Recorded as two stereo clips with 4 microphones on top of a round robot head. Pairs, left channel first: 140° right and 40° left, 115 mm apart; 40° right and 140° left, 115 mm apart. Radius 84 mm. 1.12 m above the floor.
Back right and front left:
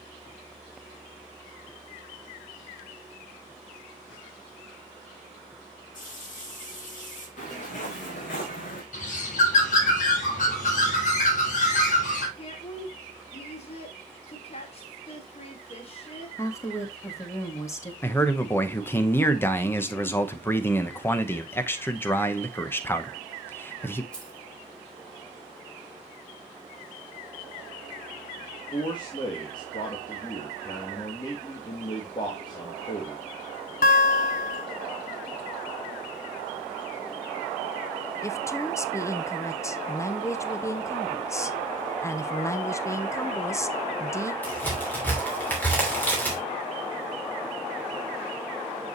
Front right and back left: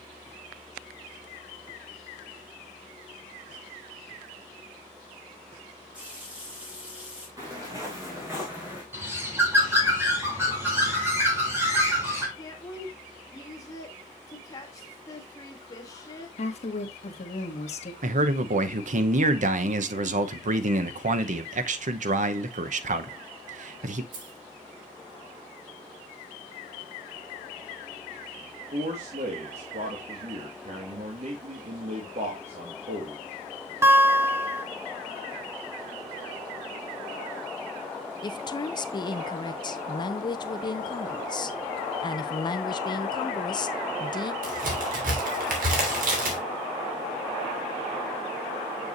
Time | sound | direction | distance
5.9 | a running tap | 140° right | 5 m
7.4 | footsteps | 160° right | 4.5 m
8.9 | a bird | 150° right | 4 m
12.4 | a woman speaking | 105° right | 2.5 m
16.4 | a woman speaking | 70° right | 1.8 m
18.0 | a man speaking | 150° left | 0.9 m
24.1 | keys jangling | 140° left | 3 m
28.7 | a man speaking | 170° left | 1.8 m
33.8 | a guitar | 150° right | 1.4 m
38.2 | a woman speaking | 80° right | 0.7 m
44.4 | a crack | 145° left | 3 m